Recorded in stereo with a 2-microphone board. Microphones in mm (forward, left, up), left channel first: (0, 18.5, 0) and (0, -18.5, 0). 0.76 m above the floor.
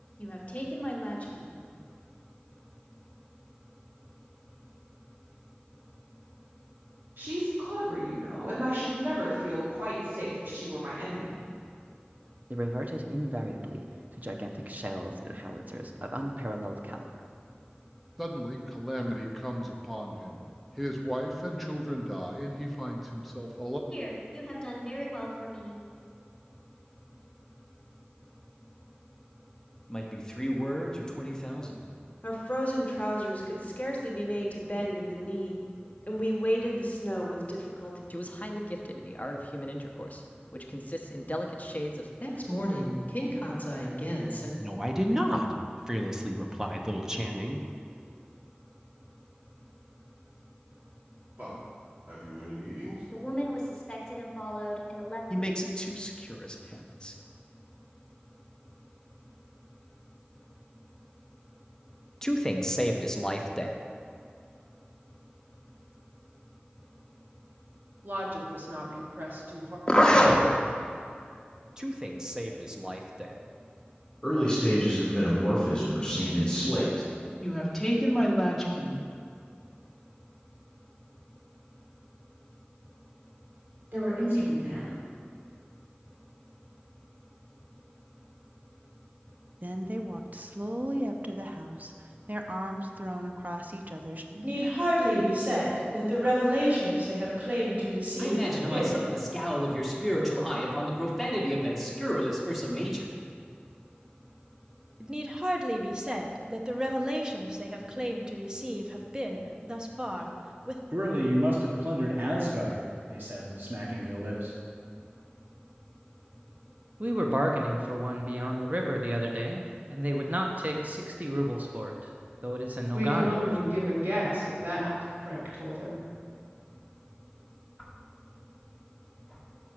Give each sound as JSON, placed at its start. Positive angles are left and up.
{"t": 0.2, "sound": "a woman speaking", "side_deg": 35, "distance_m": 1.3}
{"t": 7.2, "sound": "a woman speaking", "side_deg": -60, "distance_m": 1.8}
{"t": 12.5, "sound": "a man speaking", "side_deg": -45, "distance_m": 0.7}
{"t": 18.2, "sound": "a man speaking", "side_deg": 0, "distance_m": 0.7}
{"t": 23.9, "sound": "a woman speaking", "side_deg": 15, "distance_m": 1.8}
{"t": 29.9, "sound": "a man speaking", "side_deg": 20, "distance_m": 0.9}
{"t": 32.2, "sound": "a woman speaking", "side_deg": 40, "distance_m": 1.3}
{"t": 38.1, "sound": "a man speaking", "side_deg": 45, "distance_m": 0.8}
{"t": 42.2, "sound": "a woman speaking", "side_deg": 50, "distance_m": 1.2}
{"t": 44.6, "sound": "a woman speaking", "side_deg": -15, "distance_m": 0.7}
{"t": 51.4, "sound": "a man speaking", "side_deg": -50, "distance_m": 1.9}
{"t": 53.1, "sound": "a woman speaking", "side_deg": 10, "distance_m": 1.2}
{"t": 55.3, "sound": "a man speaking", "side_deg": 25, "distance_m": 0.8}
{"t": 62.2, "sound": "a man speaking", "side_deg": 15, "distance_m": 0.6}
{"t": 68.0, "sound": "a woman speaking", "side_deg": -55, "distance_m": 1.4}
{"t": 69.9, "sound": "a zipper", "side_deg": 20, "distance_m": 0.8}
{"t": 71.8, "sound": "a man speaking", "side_deg": -15, "distance_m": 0.8}
{"t": 74.2, "sound": "a man speaking", "side_deg": 15, "distance_m": 2.0}
{"t": 77.4, "sound": "a woman speaking", "side_deg": 0, "distance_m": 1.6}
{"t": 83.9, "sound": "a woman speaking", "side_deg": -65, "distance_m": 2.0}
{"t": 89.6, "sound": "a woman speaking", "side_deg": -45, "distance_m": 0.6}
{"t": 94.3, "sound": "a woman speaking", "side_deg": -45, "distance_m": 1.8}
{"t": 98.2, "sound": "a man speaking", "side_deg": 0, "distance_m": 1.6}
{"t": 105.0, "sound": "a woman speaking", "side_deg": -20, "distance_m": 0.8}
{"t": 110.9, "sound": "a man speaking", "side_deg": -55, "distance_m": 1.0}
{"t": 117.0, "sound": "a man speaking", "side_deg": -40, "distance_m": 0.6}
{"t": 122.9, "sound": "a woman speaking", "side_deg": -70, "distance_m": 3.0}
{"t": 127.8, "sound": "a whoosh", "side_deg": 0, "distance_m": 1.7}